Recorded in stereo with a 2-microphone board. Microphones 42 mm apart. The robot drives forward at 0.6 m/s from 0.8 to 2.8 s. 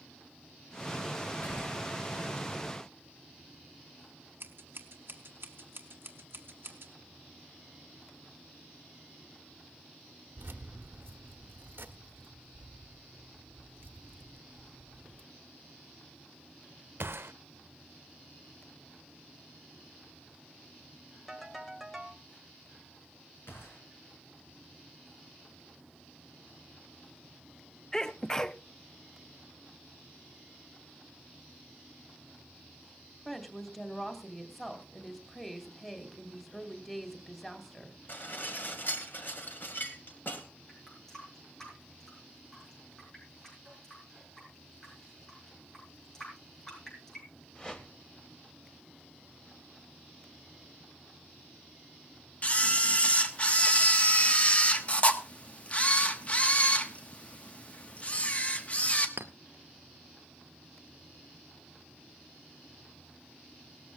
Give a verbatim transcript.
French was generosity itself in his praise of Haig in these early days of disaster.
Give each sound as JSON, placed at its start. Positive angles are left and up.
{"t": 1.4, "sound": "a gunshot", "side_deg": 50, "distance_m": 8.0}
{"t": 4.4, "sound": "scissors", "side_deg": -60, "distance_m": 1.6}
{"t": 10.4, "sound": "keys jangling", "side_deg": -65, "distance_m": 1.1}
{"t": 17.0, "sound": "a gunshot", "side_deg": -75, "distance_m": 0.6}
{"t": 21.3, "sound": "a ringtone", "side_deg": 0, "distance_m": 2.0}
{"t": 23.5, "sound": "a gunshot", "side_deg": 80, "distance_m": 4.0}
{"t": 27.9, "sound": "a sneeze", "side_deg": 15, "distance_m": 0.5}
{"t": 33.2, "sound": "a woman speaking", "side_deg": 5, "distance_m": 2.5}
{"t": 38.1, "sound": "dishes clattering", "side_deg": 50, "distance_m": 2.0}
{"t": 40.7, "sound": "a running tap", "side_deg": 10, "distance_m": 6.5}
{"t": 47.5, "sound": "a whoosh", "side_deg": 25, "distance_m": 1.9}
{"t": 52.4, "sound": "a camera shutter", "side_deg": 35, "distance_m": 1.2}
{"t": 59.2, "sound": "a clink", "side_deg": -70, "distance_m": 0.8}